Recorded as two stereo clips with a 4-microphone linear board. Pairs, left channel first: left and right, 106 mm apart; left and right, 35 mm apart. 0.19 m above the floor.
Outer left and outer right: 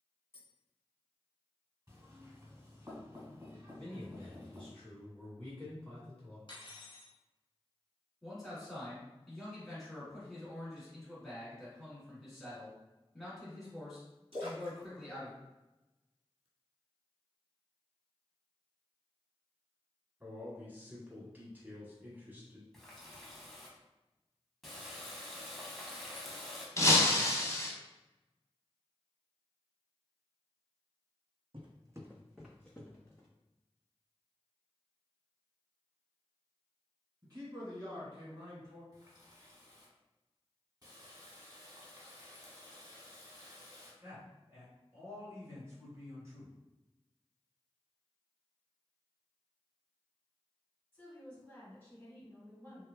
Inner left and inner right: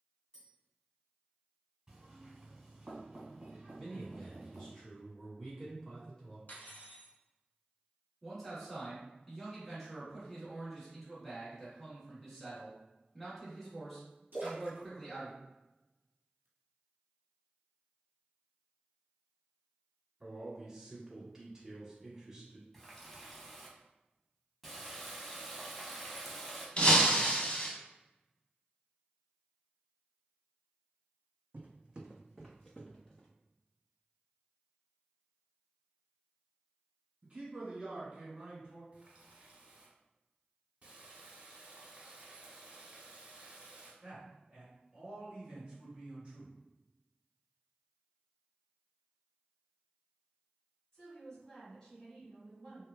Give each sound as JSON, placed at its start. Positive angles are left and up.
{"t": 0.3, "sound": "tapping", "side_deg": 25, "distance_m": 1.5}
{"t": 1.9, "sound": "knocking", "side_deg": -30, "distance_m": 1.4}
{"t": 3.8, "sound": "a man speaking", "side_deg": 10, "distance_m": 1.8}
{"t": 6.5, "sound": "cutlery clinking", "side_deg": 50, "distance_m": 1.0}
{"t": 8.2, "sound": "a man speaking", "side_deg": 0, "distance_m": 1.5}
{"t": 14.3, "sound": "a splash", "side_deg": -60, "distance_m": 1.1}
{"t": 20.2, "sound": "a man speaking", "side_deg": -15, "distance_m": 1.1}
{"t": 22.7, "sound": "a running tap", "side_deg": 0, "distance_m": 0.7}
{"t": 26.8, "sound": "breaking glass", "side_deg": 30, "distance_m": 0.6}
{"t": 31.5, "sound": "footsteps", "side_deg": -65, "distance_m": 0.6}
{"t": 37.2, "sound": "a man speaking", "side_deg": -35, "distance_m": 1.9}
{"t": 38.9, "sound": "a running tap", "side_deg": -35, "distance_m": 0.9}
{"t": 44.0, "sound": "a man speaking", "side_deg": -30, "distance_m": 1.6}
{"t": 50.9, "sound": "a woman speaking", "side_deg": 20, "distance_m": 1.8}